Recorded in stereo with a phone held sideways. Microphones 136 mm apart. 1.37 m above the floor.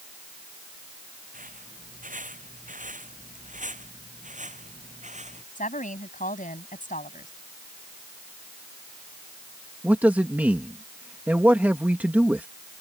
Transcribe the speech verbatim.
Savareen had called in at Stolliver's. What does it mean, and what have we to do with it?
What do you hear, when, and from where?
1.3 s footsteps: 80° right; by 5.5 s 60° right (ahead or behind)
5.5 s a woman speaking: 75° left (ahead or behind)
9.8 s a man speaking: 10° right (ahead or behind)